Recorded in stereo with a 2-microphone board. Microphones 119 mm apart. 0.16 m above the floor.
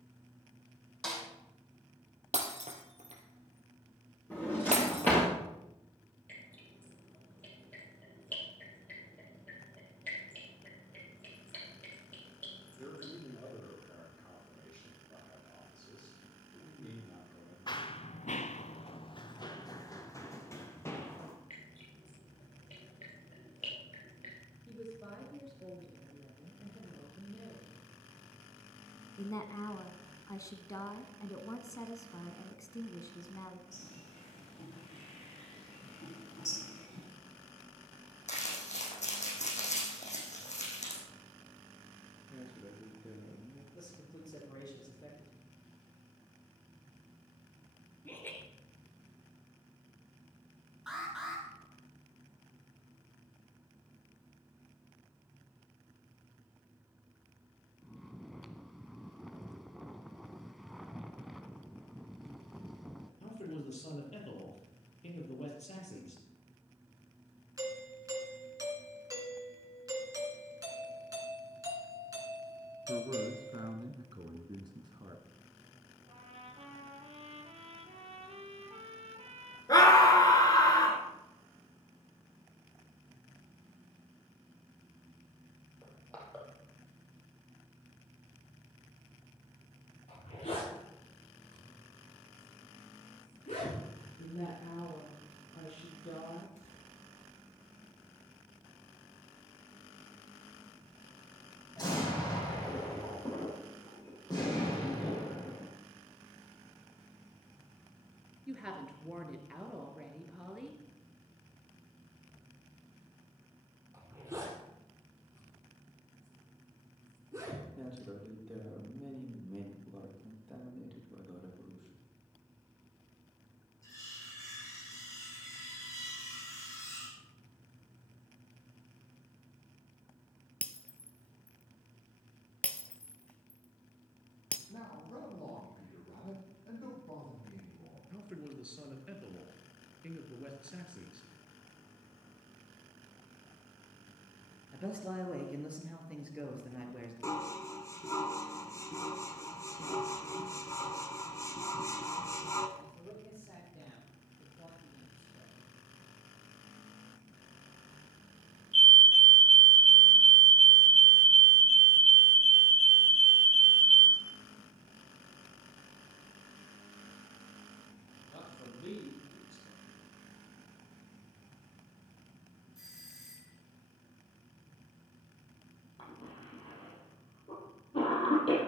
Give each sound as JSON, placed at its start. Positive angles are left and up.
{"t": 1.0, "sound": "a snare drum", "side_deg": 5, "distance_m": 5.0}
{"t": 2.3, "sound": "breaking glass", "side_deg": -80, "distance_m": 2.5}
{"t": 4.3, "sound": "a drawer", "side_deg": 15, "distance_m": 8.5}
{"t": 6.3, "sound": "dripping", "side_deg": 15, "distance_m": 6.0}
{"t": 12.8, "sound": "a man speaking", "side_deg": 10, "distance_m": 8.5}
{"t": 17.7, "sound": "running footsteps", "side_deg": 40, "distance_m": 1.1}
{"t": 21.5, "sound": "dripping", "side_deg": 85, "distance_m": 5.0}
{"t": 24.7, "sound": "a woman speaking", "side_deg": 0, "distance_m": 2.5}
{"t": 29.2, "sound": "a woman speaking", "side_deg": 30, "distance_m": 1.2}
{"t": 33.7, "sound": "a bird", "side_deg": 80, "distance_m": 8.5}
{"t": 38.3, "sound": "crumpling", "side_deg": 80, "distance_m": 3.5}
{"t": 42.3, "sound": "a man speaking", "side_deg": -5, "distance_m": 2.0}
{"t": 43.7, "sound": "a man speaking", "side_deg": 35, "distance_m": 4.0}
{"t": 48.0, "sound": "laughter", "side_deg": 20, "distance_m": 2.5}
{"t": 50.9, "sound": "an alarm", "side_deg": -5, "distance_m": 7.0}
{"t": 57.8, "sound": "snoring", "side_deg": 0, "distance_m": 0.6}
{"t": 63.2, "sound": "a man speaking", "side_deg": 70, "distance_m": 4.5}
{"t": 67.6, "sound": "a doorbell", "side_deg": -30, "distance_m": 2.5}
{"t": 72.9, "sound": "a man speaking", "side_deg": -40, "distance_m": 1.4}
{"t": 76.1, "sound": "a trumpet", "side_deg": -60, "distance_m": 2.0}
{"t": 79.7, "sound": "a scream", "side_deg": 35, "distance_m": 2.5}
{"t": 85.8, "sound": "crushing", "side_deg": 10, "distance_m": 4.5}
{"t": 90.1, "sound": "a zipper", "side_deg": 80, "distance_m": 7.5}
{"t": 94.2, "sound": "a woman speaking", "side_deg": 75, "distance_m": 7.5}
{"t": 96.6, "sound": "tearing paper", "side_deg": 75, "distance_m": 4.0}
{"t": 101.8, "sound": "an explosion", "side_deg": 35, "distance_m": 7.0}
{"t": 108.5, "sound": "a woman speaking", "side_deg": -5, "distance_m": 2.5}
{"t": 113.9, "sound": "a zipper", "side_deg": -25, "distance_m": 4.0}
{"t": 117.8, "sound": "a man speaking", "side_deg": -5, "distance_m": 4.5}
{"t": 123.8, "sound": "cutlery clinking", "side_deg": 30, "distance_m": 6.0}
{"t": 130.6, "sound": "breaking glass", "side_deg": 10, "distance_m": 0.7}
{"t": 134.7, "sound": "a man speaking", "side_deg": 50, "distance_m": 8.0}
{"t": 138.1, "sound": "a man speaking", "side_deg": -10, "distance_m": 2.5}
{"t": 144.7, "sound": "a man speaking", "side_deg": -10, "distance_m": 3.0}
{"t": 147.2, "sound": "dishes clattering", "side_deg": 25, "distance_m": 0.9}
{"t": 152.8, "sound": "a man speaking", "side_deg": 20, "distance_m": 6.5}
{"t": 158.7, "sound": "a fire alarm", "side_deg": 0, "distance_m": 2.0}
{"t": 168.3, "sound": "a man speaking", "side_deg": 70, "distance_m": 4.5}
{"t": 172.8, "sound": "a doorbell", "side_deg": -5, "distance_m": 3.0}
{"t": 176.0, "sound": "a cough", "side_deg": 55, "distance_m": 5.5}